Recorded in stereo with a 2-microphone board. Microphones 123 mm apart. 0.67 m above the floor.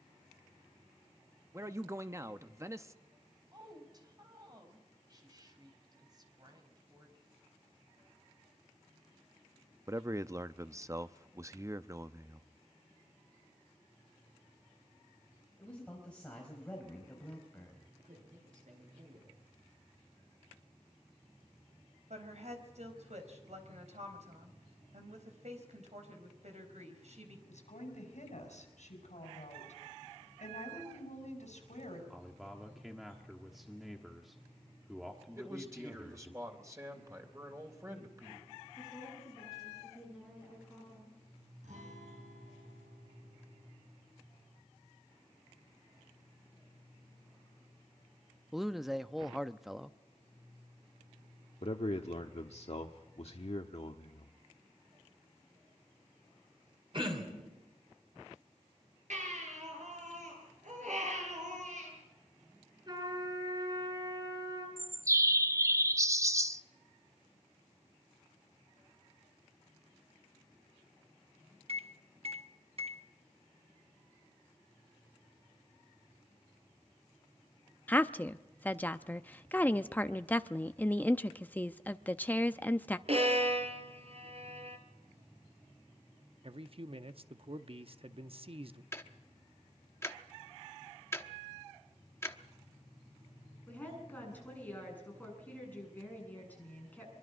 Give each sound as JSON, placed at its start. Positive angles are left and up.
{"t": 1.5, "sound": "a man speaking", "side_deg": -25, "distance_m": 0.7}
{"t": 3.5, "sound": "a woman speaking", "side_deg": -35, "distance_m": 4.5}
{"t": 9.9, "sound": "a man speaking", "side_deg": -25, "distance_m": 0.5}
{"t": 15.6, "sound": "a man speaking", "side_deg": 10, "distance_m": 4.0}
{"t": 18.0, "sound": "a man speaking", "side_deg": -80, "distance_m": 9.5}
{"t": 22.1, "sound": "a woman speaking", "side_deg": -70, "distance_m": 4.0}
{"t": 27.5, "sound": "a woman speaking", "side_deg": 70, "distance_m": 5.5}
{"t": 32.1, "sound": "a man speaking", "side_deg": 0, "distance_m": 1.4}
{"t": 35.4, "sound": "a man speaking", "side_deg": -25, "distance_m": 3.0}
{"t": 38.8, "sound": "a woman speaking", "side_deg": -5, "distance_m": 10.0}
{"t": 41.6, "sound": "a guitar", "side_deg": -80, "distance_m": 5.5}
{"t": 48.5, "sound": "a man speaking", "side_deg": 0, "distance_m": 0.5}
{"t": 51.6, "sound": "a man speaking", "side_deg": 60, "distance_m": 1.0}
{"t": 56.9, "sound": "throat clearing", "side_deg": -45, "distance_m": 3.0}
{"t": 59.1, "sound": "a baby crying", "side_deg": -85, "distance_m": 10.0}
{"t": 62.9, "sound": "a trumpet", "side_deg": -40, "distance_m": 7.5}
{"t": 64.8, "sound": "a bird", "side_deg": -25, "distance_m": 0.5}
{"t": 71.7, "sound": "a microwave", "side_deg": -55, "distance_m": 0.6}
{"t": 77.9, "sound": "a woman speaking", "side_deg": 15, "distance_m": 0.5}
{"t": 83.1, "sound": "a violin", "side_deg": -60, "distance_m": 2.0}
{"t": 86.4, "sound": "a man speaking", "side_deg": -50, "distance_m": 0.7}
{"t": 88.9, "sound": "ticking", "side_deg": 20, "distance_m": 1.1}
{"t": 93.7, "sound": "a woman speaking", "side_deg": 15, "distance_m": 8.0}